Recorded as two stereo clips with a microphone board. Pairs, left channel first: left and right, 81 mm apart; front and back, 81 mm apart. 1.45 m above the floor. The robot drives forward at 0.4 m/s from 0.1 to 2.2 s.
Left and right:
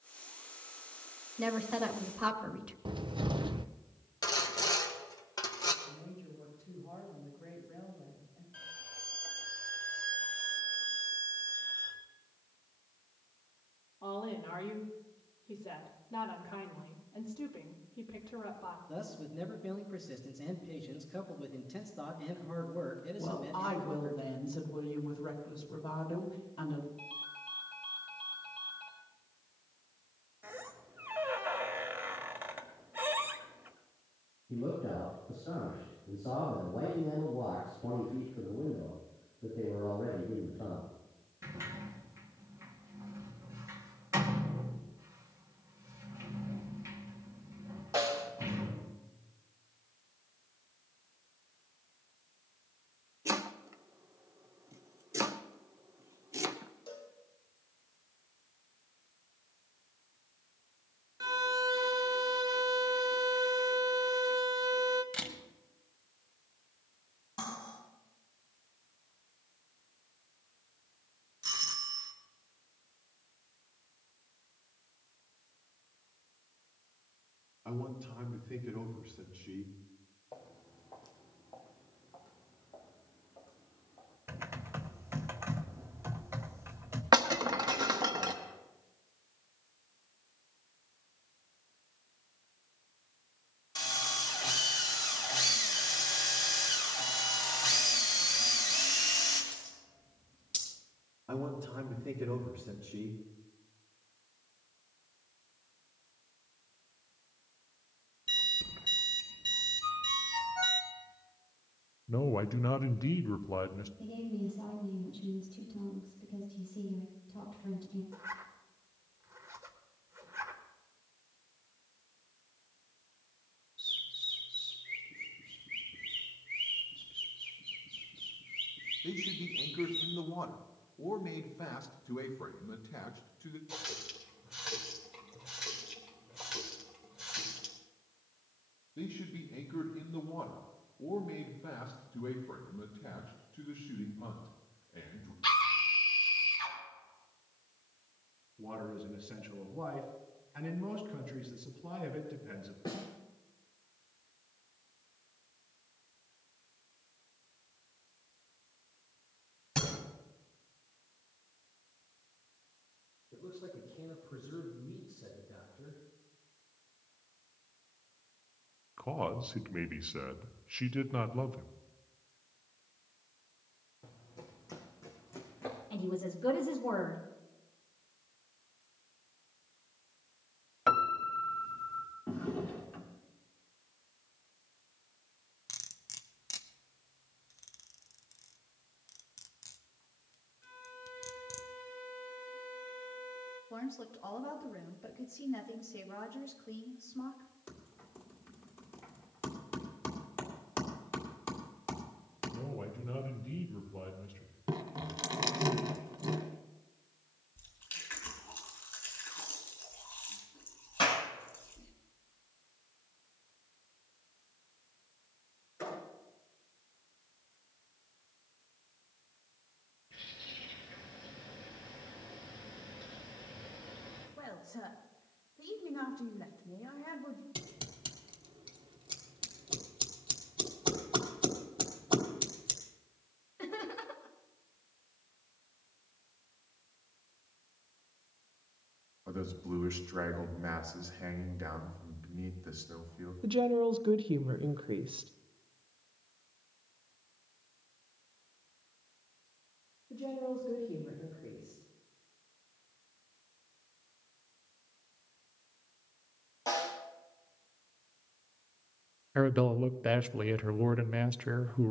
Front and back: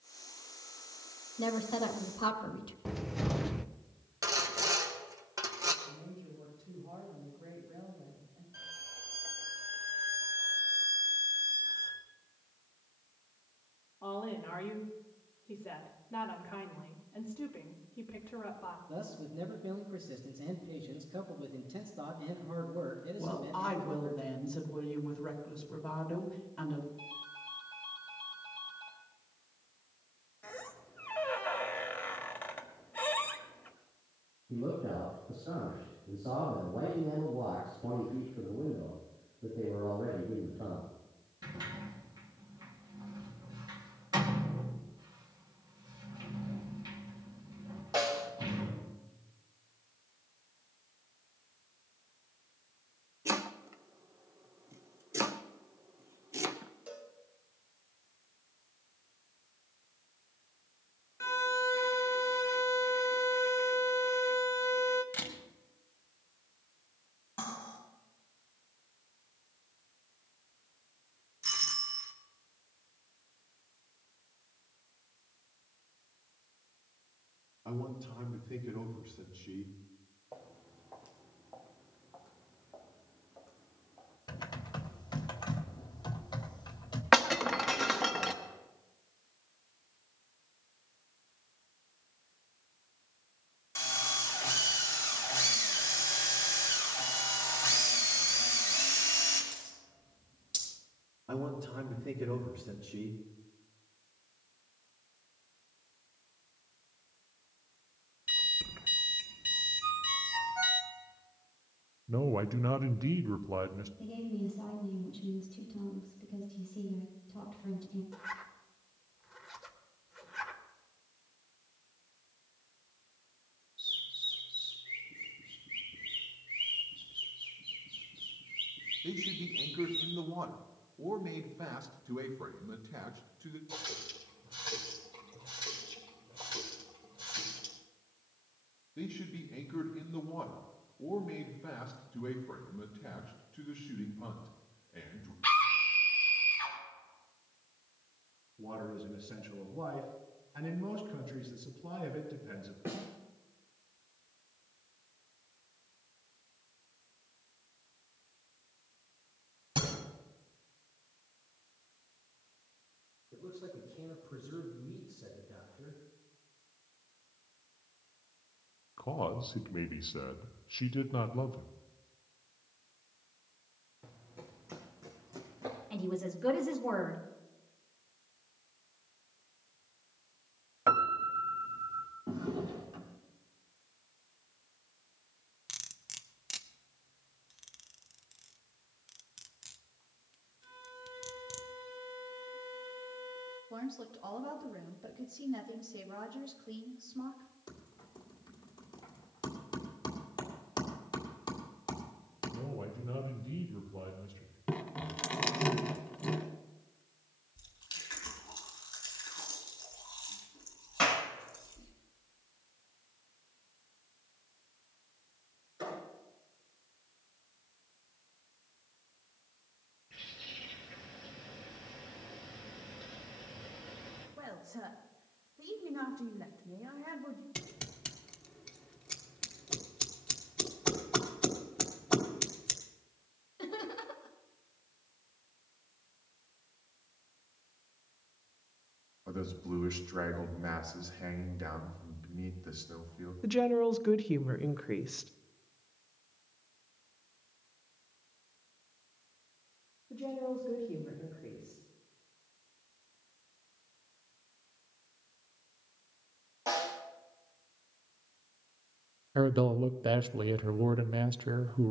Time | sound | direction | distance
1.4 | a woman speaking | 10° right | 1.7 m
2.9 | a cupboard door | 90° right | 0.6 m
4.2 | sawing | 135° left | 1.4 m
5.8 | a woman speaking | 145° left | 8.5 m
8.5 | a violin | 155° left | 1.5 m
14.0 | a woman speaking | 65° left | 3 m
18.9 | a man speaking | straight behind | 1.9 m
23.2 | a woman speaking | 80° left | 4.5 m
27.0 | a ringtone | 165° left | 5 m
30.4 | a squeak | 50° right | 1.4 m
34.5 | a man speaking | 140° left | 9 m
41.4 | a sliding door | 140° right | 1.9 m
47.9 | a snare drum | 140° right | 3.5 m
53.2 | chopping | 135° right | 0.7 m
56.9 | a cowbell | 105° left | 2 m
61.2 | a violin | 50° right | 0.6 m
65.1 | a camera shutter | 25° left | 1.4 m
67.4 | cutlery clinking | 65° left | 6.5 m
71.4 | a doorbell | 130° right | 2.0 m
77.7 | a man speaking | 165° right | 4 m
80.3 | footsteps | 115° left | 2.5 m
84.3 | typing on a keyboard | 30° right | 0.9 m
87.1 | breaking glass | 90° right | 1.1 m
93.8 | a drill | 55° left | 3.5 m
99.5 | a dropped coin | 165° left | 5 m
101.3 | a man speaking | 155° right | 3 m
108.3 | an alarm clock | 115° right | 4 m
109.8 | a ringtone | 120° left | 5.5 m
112.1 | a man speaking | 135° left | 0.6 m
114.0 | a woman speaking | 85° left | 7 m
118.1 | a zipper | 95° right | 1.3 m
123.8 | a bird | 165° left | 6 m
129.0 | a man speaking | 135° left | 1.5 m
133.7 | a running tap | 175° right | 3.5 m
139.0 | a man speaking | 80° left | 1.9 m
145.4 | a scream | 65° left | 3.5 m
148.6 | a man speaking | 165° right | 5 m
152.8 | a snare drum | 120° left | 5 m
159.8 | breaking glass | 170° left | 7 m
163.3 | a man speaking | 130° left | 4.5 m
169.0 | a man speaking | 15° right | 0.9 m
174.0 | running footsteps | 105° left | 3 m
175.9 | a woman speaking | 95° left | 2.5 m
180.9 | a piano | 170° left | 1.4 m
182.3 | a drawer | 160° left | 2.5 m
185.7 | cutlery clinking | 95° left | 0.6 m
190.6 | a violin | 160° left | 4 m
193.7 | a woman speaking | 150° left | 2.5 m
197.7 | typing on a keyboard | 30° left | 2.5 m
202.5 | a man speaking | 160° left | 5 m
204.7 | dripping | 70° right | 1.8 m
207.6 | chewing | 30° left | 4 m
211.0 | a clap | 80° left | 7.5 m
215.8 | a thud | 145° left | 9 m
220.1 | a bird | 90° left | 8 m
224.4 | a woman speaking | 135° left | 1.8 m
227.6 | scissors | 80° right | 1.2 m
233.6 | laughter | 30° left | 1.7 m
239.3 | a man speaking | 145° right | 2 m
243.4 | a woman speaking | 90° right | 0.6 m
250.1 | a woman speaking | 75° left | 3 m
256.7 | a snare drum | 130° left | 5.5 m
259.4 | a man speaking | 165° right | 0.5 m